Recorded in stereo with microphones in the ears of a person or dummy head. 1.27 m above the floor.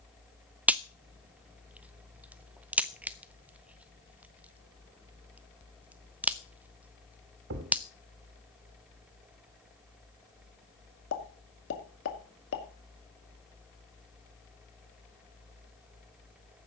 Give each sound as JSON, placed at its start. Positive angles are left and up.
{"t": 0.7, "sound": "a crack", "side_deg": -10, "distance_m": 0.5}
{"t": 7.5, "sound": "a thud", "side_deg": -55, "distance_m": 1.7}
{"t": 11.1, "sound": "a pop", "side_deg": 75, "distance_m": 2.0}